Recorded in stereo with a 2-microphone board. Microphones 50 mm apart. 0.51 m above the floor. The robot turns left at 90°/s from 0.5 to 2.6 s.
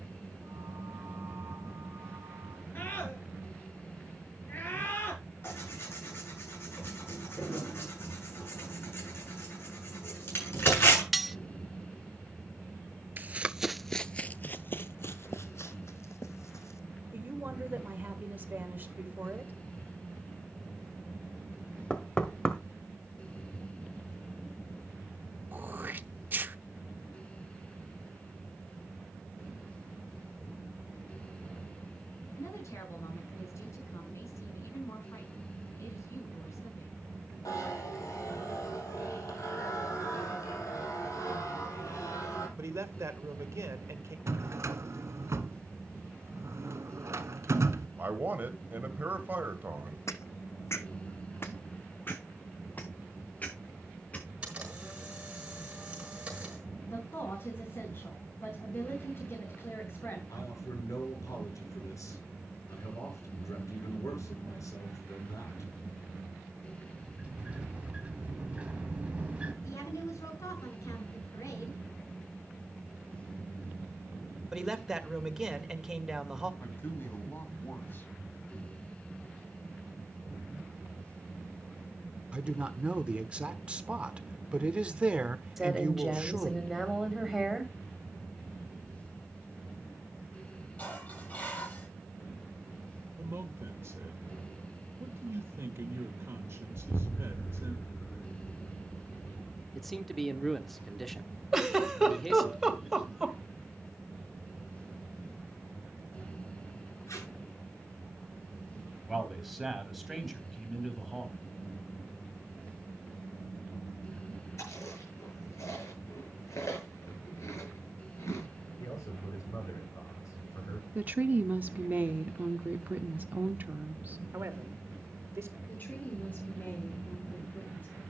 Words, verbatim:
That my happiness vanished before it. Another terrible moment for this dude to come may seem even more frightening. It is you who are slipping. But he left that room again and came. I want it and a pair of fire tongs. The thought is essential, but ability to give it clear expression. I offer no apology for this. I have often dreamt even worse of myself than that. The avenue was roped off on account of the parade. But he left that room again and came down the hall. I feel me a lot worse. I do not know the exact spot, but it is there, Set and you will gems surely... and enamel in her hair. The monk then said, "What do you think in your conscience is better?" It seemed to be in ruinous condition. He hastened. While they sat, a stranger came into the hall. He also put his mother in thoughts for her. The treaty must be made on Great Britain's own terms. However, this the treaty must be made on Great Britain's own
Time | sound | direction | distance
2.8 | a scream | 40° left (ahead or behind) | 7 m
5.4 | tearing paper | 45° left (ahead or behind) | 8.5 m
11.1 | cutlery clinking | 5° right (ahead or behind) | 0.6 m
13.2 | running footsteps | 35° right (ahead or behind) | 0.5 m
17.1 | a woman speaking | 35° right (ahead or behind) | 2 m
21.9 | knocking | 15° left (ahead or behind) | 1.3 m
25.5 | throat clearing | 35° right (ahead or behind) | 0.5 m
32.4 | a woman speaking | 60° left (ahead or behind) | 6 m
37.5 | a zipper | 85° left | 4.5 m
42.6 | a man speaking | 60° right (ahead or behind) | 1.9 m
44.3 | a drawer | 60° right (ahead or behind) | 1.1 m
48.0 | a man speaking | 35° right (ahead or behind) | 2.0 m
50.1 | footsteps | 60° left (ahead or behind) | 1.1 m
54.4 | a camera shutter | 20° right (ahead or behind) | 5 m
56.9 | a woman speaking | 55° left (ahead or behind) | 5 m
60.3 | a man speaking | 80° left | 9.5 m
67.0 | a sliding door | 25° right (ahead or behind) | 1.9 m
69.6 | a woman speaking | 80° left | 8 m
74.5 | a man speaking | 10° right (ahead or behind) | 2 m
76.6 | a man speaking | 35° left (ahead or behind) | 3 m
82.3 | a woman speaking | 20° right (ahead or behind) | 1.3 m
85.6 | a woman speaking | 5° right (ahead or behind) | 3.5 m
90.8 | dishes clattering | 30° left (ahead or behind) | 8.5 m
93.2 | a man speaking | 45° right (ahead or behind) | 1.5 m
96.8 | an explosion | 40° left (ahead or behind) | 1.2 m
99.8 | a man speaking | 5° left (ahead or behind) | 1.1 m
101.5 | a giggle | 5° right (ahead or behind) | 2.5 m
107.1 | tape being pulled | 65° left (ahead or behind) | 7 m
109.1 | a man speaking | 5° right (ahead or behind) | 3.5 m
114.6 | chewing | 65° left (ahead or behind) | 7.5 m
118.8 | a man speaking | 80° left | 8.5 m
121.0 | a woman speaking | 35° right (ahead or behind) | 0.8 m
124.3 | a man speaking | 50° right (ahead or behind) | 2 m
125.7 | a woman speaking | 30° left (ahead or behind) | 8.5 m